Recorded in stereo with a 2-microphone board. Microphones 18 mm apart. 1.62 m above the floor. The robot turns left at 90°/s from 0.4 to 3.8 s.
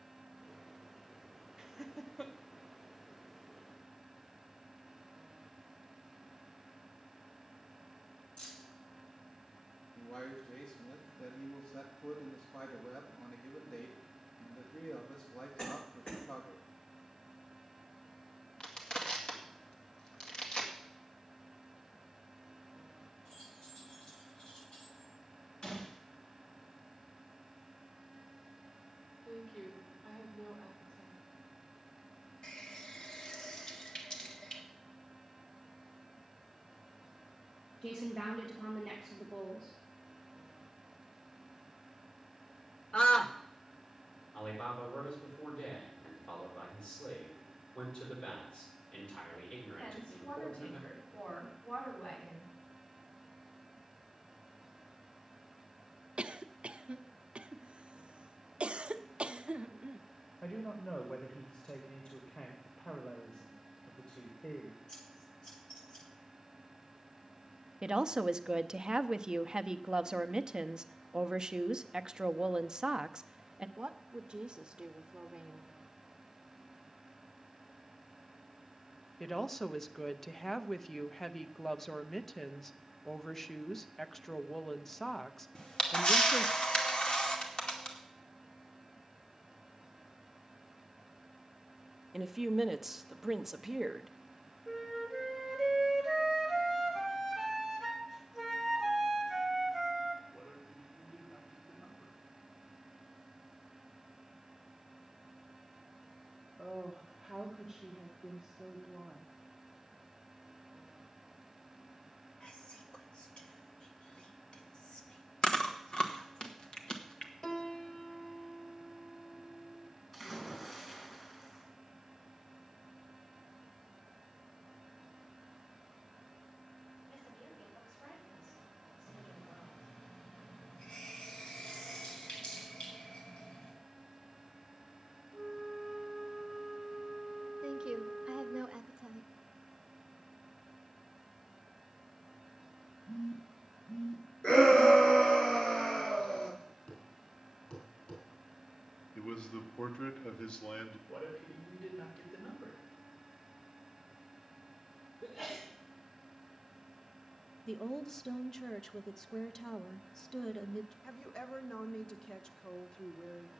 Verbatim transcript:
Wires J. Smith that he will set foot in the spider web on a given date, and the three of us fly out for Chicago. Thank you. I have no appetite. Jason bounded upon the necks of the bulls. Ah! Ali Baba rose before day, and followed by his slave, went to the baths, entirely ignorant Hence, of the water importance of tanker, or water wagon. I do not know whether he has taken into account the parallelism of the two theories. It also is good to have with you heavy gloves or mittens, overshoes, extra woolen socks, and what would Jesus do with Lorraine? It also is good to have with you heavy gloves or mittens, overshoes, extra woolen socks, and winter... In a few minutes, the prince appeared. What if you did not get the number? Oh, how could she have been so blind? As sequins do in Miss Amelia looks frightened, speaking of love. Thank you. I have no appetite. It was the portrait of his land. What a pity you did not get the number. The old stone church with its square tower stood amid... Have you ever known me to catch cold through wearing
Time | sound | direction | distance
1.6 | laughter | 25° right (ahead or behind) | 1.1 m
8.4 | keys jangling | 55° left (ahead or behind) | 2.5 m
9.9 | a man speaking | 60° left (ahead or behind) | 2 m
15.6 | a cough | 60° left (ahead or behind) | 5.5 m
18.6 | crushing | 65° left (ahead or behind) | 2 m
23.2 | keys jangling | 60° left (ahead or behind) | 8 m
25.6 | a gunshot | 40° left (ahead or behind) | 2 m
29.2 | a woman speaking | 50° left (ahead or behind) | 5 m
32.4 | a running tap | 55° left (ahead or behind) | 1.5 m
37.8 | a woman speaking | 35° left (ahead or behind) | 2 m
42.9 | a scream | 70° left (ahead or behind) | 1.4 m
44.3 | a man speaking | 85° left | 8 m
49.8 | a woman speaking | 75° left (ahead or behind) | 5.5 m
56.2 | a cough | 75° right (ahead or behind) | 0.6 m
60.4 | a man speaking | 70° left (ahead or behind) | 1.8 m
64.9 | scissors | 65° left (ahead or behind) | 9 m
67.8 | a woman speaking | 40° right (ahead or behind) | 0.6 m
73.8 | a woman speaking | 60° right (ahead or behind) | 0.6 m
79.2 | a woman speaking | 10° left (ahead or behind) | 0.7 m
85.5 | a camera shutter | 75° left (ahead or behind) | 2 m
92.1 | a woman speaking | 15° right (ahead or behind) | 0.7 m
94.7 | a flute | 10° left (ahead or behind) | 2.5 m
100.3 | a man speaking | 75° left (ahead or behind) | 8 m
106.6 | a woman speaking | 10° left (ahead or behind) | 1.6 m
112.4 | whispering | 70° left (ahead or behind) | 2 m
115.4 | chewing | 50° left (ahead or behind) | 1.3 m
117.4 | a piano | 40° left (ahead or behind) | 1.1 m
120.1 | a splash | 10° left (ahead or behind) | 4.5 m
127.1 | a woman speaking | 70° left (ahead or behind) | 9 m
129.1 | a running tap | 70° left (ahead or behind) | 4.5 m
135.3 | a flute | centre (ahead or behind) | 1.4 m
137.6 | a woman speaking | 60° right (ahead or behind) | 0.7 m
143.1 | a phone buzzing | 65° left (ahead or behind) | 4 m
144.4 | a shout | 70° left (ahead or behind) | 5 m
146.9 | a thud | 60° left (ahead or behind) | 3.5 m
149.2 | a man speaking | 75° left (ahead or behind) | 1.4 m
151.1 | a man speaking | 55° left (ahead or behind) | 5 m
155.2 | a sneeze | 30° left (ahead or behind) | 5 m
157.7 | a woman speaking | 20° left (ahead or behind) | 0.8 m
161.0 | a woman speaking | 40° left (ahead or behind) | 1.0 m